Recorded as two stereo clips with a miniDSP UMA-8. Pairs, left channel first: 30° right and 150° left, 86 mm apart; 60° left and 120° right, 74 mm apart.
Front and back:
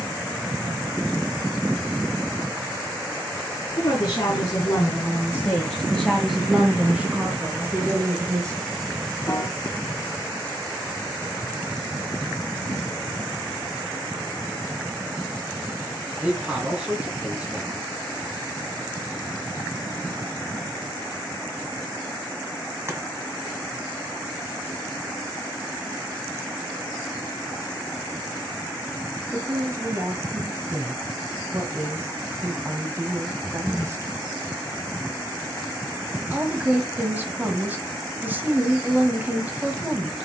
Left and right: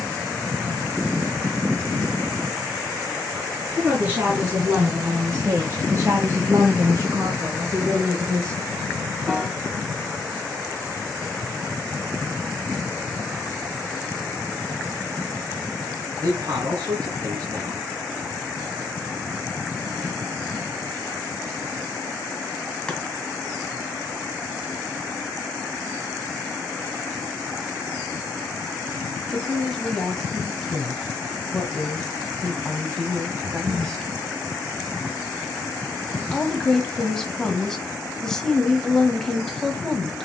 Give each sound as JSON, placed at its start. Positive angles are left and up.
{"t": 3.8, "sound": "a woman speaking", "azimuth_deg": -55, "distance_m": 2.5}
{"t": 9.3, "sound": "a piano", "azimuth_deg": -40, "distance_m": 0.7}
{"t": 16.2, "sound": "a man speaking", "azimuth_deg": -140, "distance_m": 2.5}
{"t": 22.9, "sound": "chopping", "azimuth_deg": 130, "distance_m": 1.7}
{"t": 29.3, "sound": "a woman speaking", "azimuth_deg": 140, "distance_m": 1.6}
{"t": 33.4, "sound": "breathing", "azimuth_deg": -110, "distance_m": 2.5}
{"t": 36.1, "sound": "a woman speaking", "azimuth_deg": 135, "distance_m": 1.6}